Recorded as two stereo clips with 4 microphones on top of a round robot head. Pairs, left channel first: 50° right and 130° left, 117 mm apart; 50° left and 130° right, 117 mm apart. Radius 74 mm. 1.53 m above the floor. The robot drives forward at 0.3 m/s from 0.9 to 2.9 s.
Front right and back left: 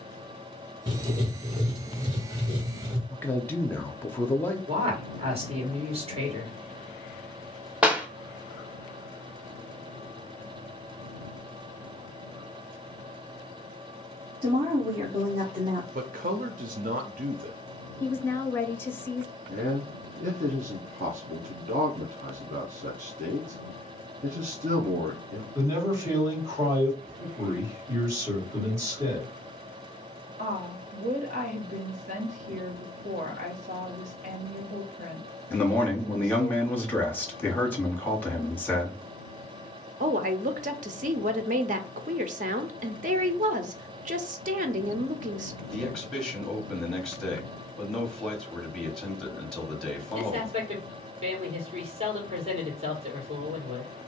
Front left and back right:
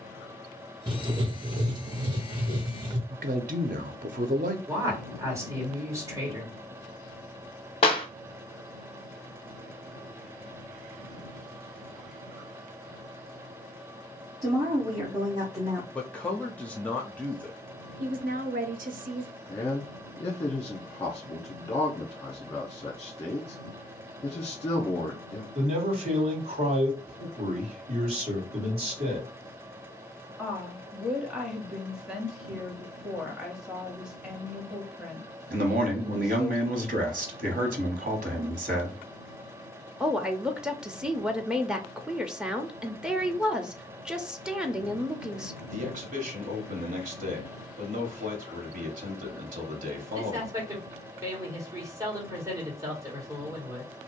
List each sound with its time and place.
0.9 s writing: straight behind, 1.1 m
3.1 s a man speaking: 125° right, 0.5 m
4.7 s a woman speaking: 165° left, 1.9 m
7.8 s a clap: 50° left, 0.5 m
14.4 s a woman speaking: 170° left, 1.1 m
15.9 s a man speaking: 130° left, 0.5 m
18.0 s a woman speaking: 125° right, 0.7 m
19.5 s a man speaking: 115° left, 0.9 m
25.6 s a man speaking: 170° right, 2 m
30.4 s a woman speaking: 145° left, 1.4 m
35.5 s a man speaking: 125° right, 1.5 m
40.0 s a woman speaking: 150° left, 0.7 m
45.7 s a man speaking: 140° right, 1.6 m
50.1 s a man speaking: 165° left, 2.0 m